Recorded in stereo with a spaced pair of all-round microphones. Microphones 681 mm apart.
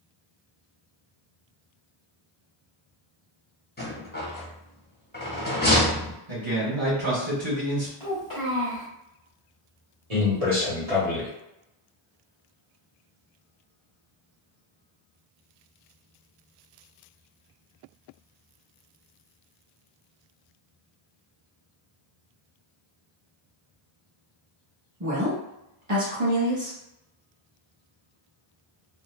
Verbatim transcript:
Again, I trusted to the inspector. Impresentable. Well? Asked Cornelius.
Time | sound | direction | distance
3.8 | a rattle | 15° left (ahead or behind) | 1.0 m
6.3 | a man speaking | 30° right (ahead or behind) | 1.5 m
8.0 | a child speaking | 30° right (ahead or behind) | 1.6 m
10.1 | a man speaking | 60° right (ahead or behind) | 1.3 m
25.0 | a woman speaking | 25° right (ahead or behind) | 1.6 m